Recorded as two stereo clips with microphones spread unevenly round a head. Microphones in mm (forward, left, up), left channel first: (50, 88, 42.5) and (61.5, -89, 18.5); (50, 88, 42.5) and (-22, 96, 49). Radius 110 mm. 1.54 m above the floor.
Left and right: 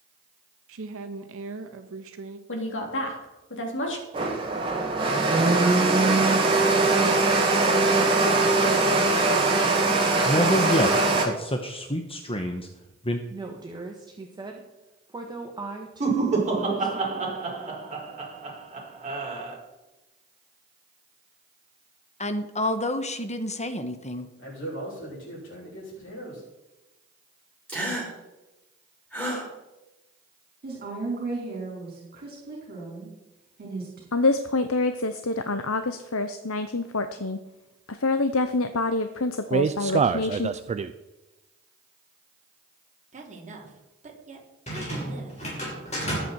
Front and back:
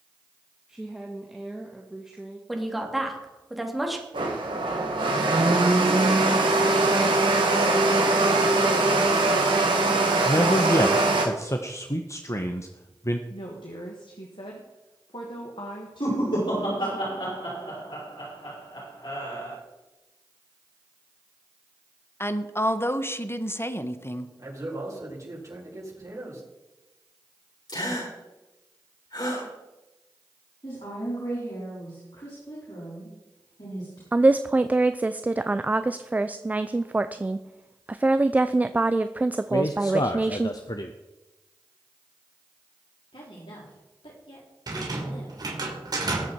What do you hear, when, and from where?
0.7 s a woman speaking: 100° right, 1.7 m
2.5 s a woman speaking: 85° left, 3 m
4.1 s a blender: 155° right, 1.5 m
10.2 s a man speaking: 40° left, 0.9 m
13.3 s a woman speaking: 20° right, 1.6 m
16.0 s laughter: 35° right, 6 m
22.2 s a woman speaking: 50° left, 1.0 m
24.4 s a man speaking: 130° left, 7.5 m
27.7 s a gasp: 10° left, 9 m
30.6 s a woman speaking: 50° right, 4.5 m
34.1 s a woman speaking: 105° left, 0.6 m
39.5 s a man speaking: 40° right, 0.6 m
43.1 s a woman speaking: 40° right, 3.5 m
44.7 s a rattle: 155° left, 3 m